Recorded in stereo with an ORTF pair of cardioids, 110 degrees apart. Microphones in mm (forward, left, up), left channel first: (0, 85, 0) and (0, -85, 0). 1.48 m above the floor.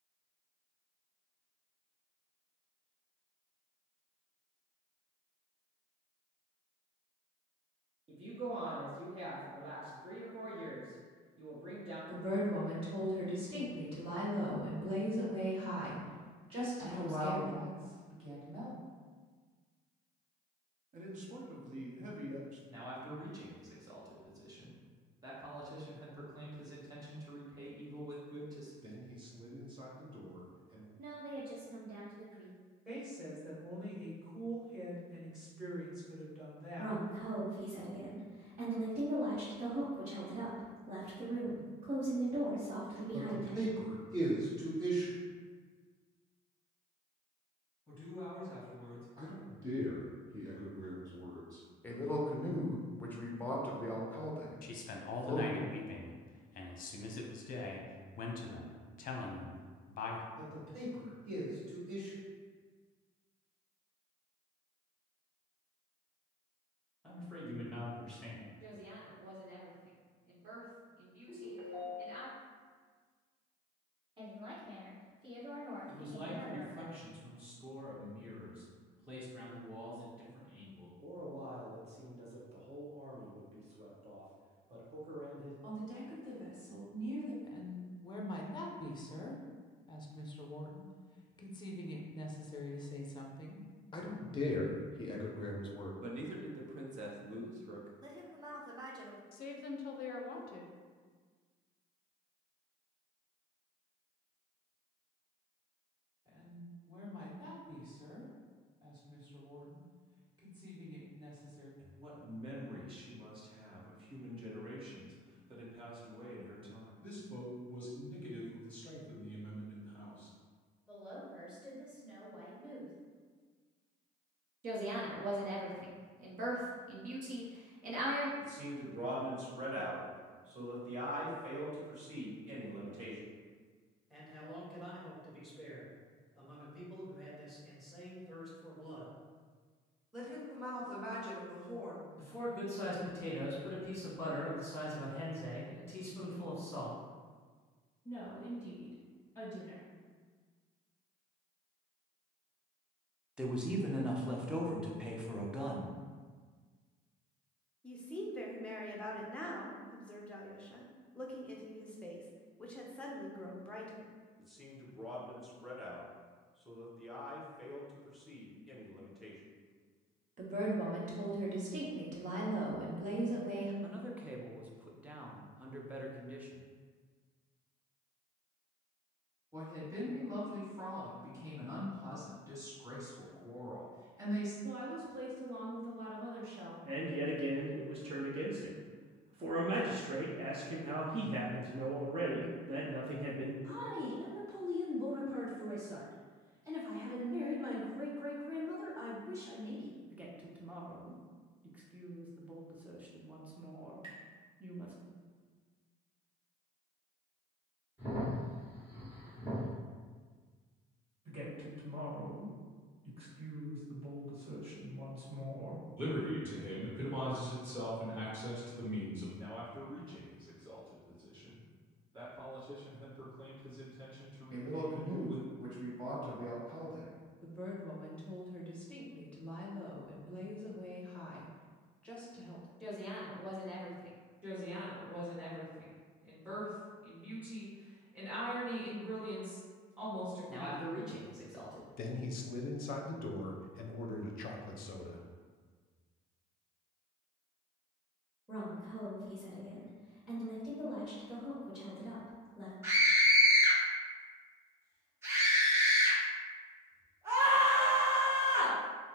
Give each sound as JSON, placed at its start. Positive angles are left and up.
{"t": 8.1, "sound": "a woman speaking", "azimuth_deg": -35, "distance_m": 0.7}
{"t": 12.1, "sound": "a woman speaking", "azimuth_deg": -30, "distance_m": 1.4}
{"t": 16.8, "sound": "a woman speaking", "azimuth_deg": -35, "distance_m": 1.6}
{"t": 20.9, "sound": "a man speaking", "azimuth_deg": -50, "distance_m": 0.7}
{"t": 22.7, "sound": "a man speaking", "azimuth_deg": -20, "distance_m": 1.1}
{"t": 28.8, "sound": "a man speaking", "azimuth_deg": -30, "distance_m": 0.9}
{"t": 31.0, "sound": "a woman speaking", "azimuth_deg": -60, "distance_m": 0.6}
{"t": 32.9, "sound": "a woman speaking", "azimuth_deg": -5, "distance_m": 1.6}
{"t": 36.8, "sound": "a woman speaking", "azimuth_deg": -40, "distance_m": 0.9}
{"t": 43.1, "sound": "a man speaking", "azimuth_deg": -20, "distance_m": 1.5}
{"t": 47.9, "sound": "a man speaking", "azimuth_deg": 10, "distance_m": 1.4}
{"t": 49.2, "sound": "a man speaking", "azimuth_deg": -20, "distance_m": 1.9}
{"t": 51.8, "sound": "a man speaking", "azimuth_deg": 10, "distance_m": 0.7}
{"t": 54.6, "sound": "a man speaking", "azimuth_deg": 55, "distance_m": 0.6}
{"t": 60.4, "sound": "a man speaking", "azimuth_deg": -45, "distance_m": 1.2}
{"t": 67.0, "sound": "a man speaking", "azimuth_deg": 5, "distance_m": 1.2}
{"t": 68.6, "sound": "a woman speaking", "azimuth_deg": -60, "distance_m": 1.0}
{"t": 71.3, "sound": "a ringtone", "azimuth_deg": -30, "distance_m": 1.7}
{"t": 74.2, "sound": "a woman speaking", "azimuth_deg": -30, "distance_m": 1.2}
{"t": 75.9, "sound": "a man speaking", "azimuth_deg": -10, "distance_m": 0.8}
{"t": 81.0, "sound": "a man speaking", "azimuth_deg": -40, "distance_m": 1.1}
{"t": 85.6, "sound": "a woman speaking", "azimuth_deg": -20, "distance_m": 1.9}
{"t": 87.4, "sound": "a woman speaking", "azimuth_deg": 25, "distance_m": 0.5}
{"t": 93.9, "sound": "a man speaking", "azimuth_deg": 30, "distance_m": 0.6}
{"t": 96.0, "sound": "a man speaking", "azimuth_deg": -45, "distance_m": 0.5}
{"t": 98.0, "sound": "a woman speaking", "azimuth_deg": -25, "distance_m": 0.7}
{"t": 99.3, "sound": "a woman speaking", "azimuth_deg": 65, "distance_m": 0.5}
{"t": 106.2, "sound": "a woman speaking", "azimuth_deg": -25, "distance_m": 1.6}
{"t": 111.8, "sound": "a man speaking", "azimuth_deg": -30, "distance_m": 1.0}
{"t": 117.0, "sound": "a man speaking", "azimuth_deg": 10, "distance_m": 1.4}
{"t": 120.9, "sound": "a woman speaking", "azimuth_deg": -5, "distance_m": 1.6}
{"t": 124.6, "sound": "a woman speaking", "azimuth_deg": -50, "distance_m": 0.7}
{"t": 128.4, "sound": "a man speaking", "azimuth_deg": -45, "distance_m": 1.3}
{"t": 134.1, "sound": "a man speaking", "azimuth_deg": 0, "distance_m": 1.3}
{"t": 140.1, "sound": "a woman speaking", "azimuth_deg": -5, "distance_m": 1.3}
{"t": 142.2, "sound": "a man speaking", "azimuth_deg": 15, "distance_m": 1.5}
{"t": 148.1, "sound": "a woman speaking", "azimuth_deg": 20, "distance_m": 1.8}
{"t": 153.4, "sound": "a man speaking", "azimuth_deg": -5, "distance_m": 0.6}
{"t": 157.8, "sound": "a woman speaking", "azimuth_deg": 10, "distance_m": 0.6}
{"t": 164.4, "sound": "a man speaking", "azimuth_deg": 0, "distance_m": 0.9}
{"t": 170.4, "sound": "a woman speaking", "azimuth_deg": -45, "distance_m": 0.9}
{"t": 173.8, "sound": "a man speaking", "azimuth_deg": -10, "distance_m": 0.5}
{"t": 179.5, "sound": "a woman speaking", "azimuth_deg": -20, "distance_m": 1.8}
{"t": 184.6, "sound": "a woman speaking", "azimuth_deg": -65, "distance_m": 0.7}
{"t": 186.8, "sound": "a man speaking", "azimuth_deg": -35, "distance_m": 0.6}
{"t": 193.6, "sound": "a woman speaking", "azimuth_deg": -20, "distance_m": 1.8}
{"t": 200.1, "sound": "a woman speaking", "azimuth_deg": -10, "distance_m": 0.7}
{"t": 204.0, "sound": "tapping", "azimuth_deg": -30, "distance_m": 0.8}
{"t": 208.0, "sound": "a crack", "azimuth_deg": -15, "distance_m": 1.5}
{"t": 211.2, "sound": "a woman speaking", "azimuth_deg": -35, "distance_m": 1.5}
{"t": 216.0, "sound": "a man speaking", "azimuth_deg": -10, "distance_m": 1.6}
{"t": 219.4, "sound": "a man speaking", "azimuth_deg": -25, "distance_m": 1.1}
{"t": 224.5, "sound": "a man speaking", "azimuth_deg": -25, "distance_m": 1.9}
{"t": 227.4, "sound": "a woman speaking", "azimuth_deg": 10, "distance_m": 1.0}
{"t": 232.8, "sound": "a woman speaking", "azimuth_deg": 0, "distance_m": 1.3}
{"t": 234.4, "sound": "a woman speaking", "azimuth_deg": -10, "distance_m": 1.2}
{"t": 240.5, "sound": "a man speaking", "azimuth_deg": -5, "distance_m": 0.6}
{"t": 242.0, "sound": "a man speaking", "azimuth_deg": 60, "distance_m": 0.5}
{"t": 248.5, "sound": "a woman speaking", "azimuth_deg": 0, "distance_m": 1.3}
{"t": 252.8, "sound": "a scream", "azimuth_deg": -15, "distance_m": 0.8}